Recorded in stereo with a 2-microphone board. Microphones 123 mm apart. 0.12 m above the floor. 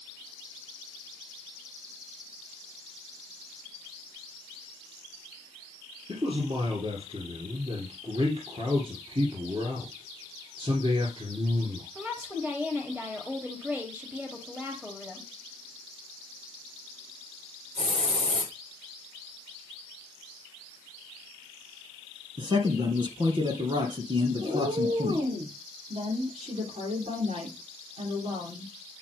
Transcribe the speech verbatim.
It was a mild afternoon, and great crowds of people were out. Sunday afternoon. Perhaps when Diana and I are old and gray, we should be able to laugh over them. The second gun was pointed at the rocks at the end of Flotsam Point. Then she departed by night, and alone,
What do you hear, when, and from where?
6.1 s a man speaking: 50° right (ahead or behind), 2.5 m
11.9 s a woman speaking: 15° right (ahead or behind), 3 m
17.8 s a hiss: 75° right (ahead or behind), 5 m
22.4 s a man speaking: 45° right (ahead or behind), 2.5 m
24.4 s a cat meowing: 80° right, 4.5 m
25.9 s a woman speaking: 65° right (ahead or behind), 4.5 m